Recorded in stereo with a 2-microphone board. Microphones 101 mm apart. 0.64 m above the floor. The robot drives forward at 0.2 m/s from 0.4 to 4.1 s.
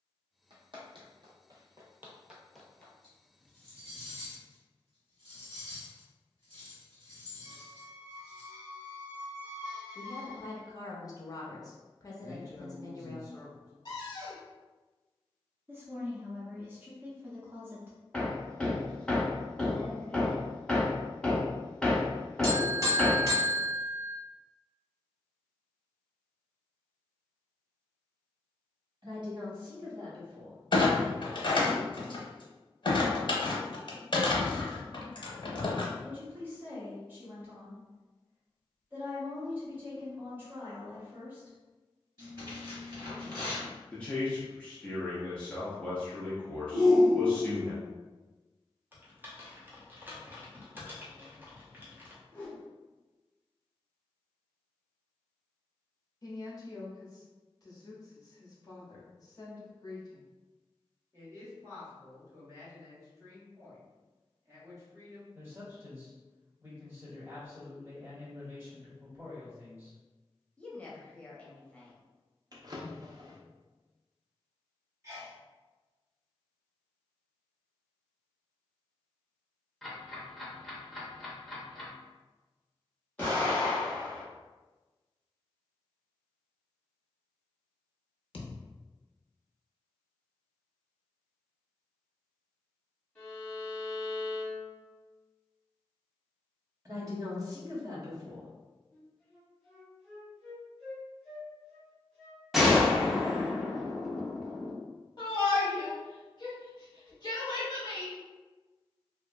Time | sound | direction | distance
0.5 | footsteps | 60° right (ahead or behind) | 1.1 m
3.0 | cutlery clinking | 70° right (ahead or behind) | 1.2 m
7.4 | a squeak | 35° right (ahead or behind) | 0.7 m
9.9 | a woman speaking | 35° left (ahead or behind) | 0.6 m
12.2 | a man speaking | 35° left (ahead or behind) | 0.6 m
13.8 | a cupboard door | 40° left (ahead or behind) | 1.2 m
15.7 | a woman speaking | 20° right (ahead or behind) | 0.6 m
18.1 | hammering | 10° left (ahead or behind) | 0.5 m
22.4 | a buzzer | 35° right (ahead or behind) | 1.3 m
29.0 | a woman speaking | 45° right (ahead or behind) | 1.3 m
30.7 | a clunk | 55° left (ahead or behind) | 0.6 m
36.0 | a woman speaking | 15° right (ahead or behind) | 1.7 m
42.2 | tearing paper | 50° right (ahead or behind) | 1.9 m
43.9 | a man speaking | 15° left (ahead or behind) | 0.6 m
46.7 | a shout | centre (ahead or behind) | 0.9 m
48.9 | typing on a keyboard | 20° right (ahead or behind) | 0.7 m
52.3 | a whoosh | 20° left (ahead or behind) | 1.1 m
56.2 | a woman speaking | 40° left (ahead or behind) | 1.0 m
61.1 | a man speaking | 30° right (ahead or behind) | 1.1 m
65.3 | a man speaking | 25° right (ahead or behind) | 1.6 m
70.6 | a woman speaking | 15° left (ahead or behind) | 0.7 m
72.5 | a drawer | 40° right (ahead or behind) | 0.7 m
75.0 | a sneeze | 30° right (ahead or behind) | 1.1 m
79.8 | ticking | centre (ahead or behind) | 0.7 m
83.2 | an explosion | 20° left (ahead or behind) | 1.3 m
88.3 | a thud | 70° left (ahead or behind) | 0.5 m
93.2 | a violin | 15° left (ahead or behind) | 1.6 m
96.8 | a woman speaking | 35° right (ahead or behind) | 1.0 m
98.9 | a flute | centre (ahead or behind) | 1.0 m
102.5 | a gunshot | centre (ahead or behind) | 0.6 m
105.2 | a shout | 45° left (ahead or behind) | 0.8 m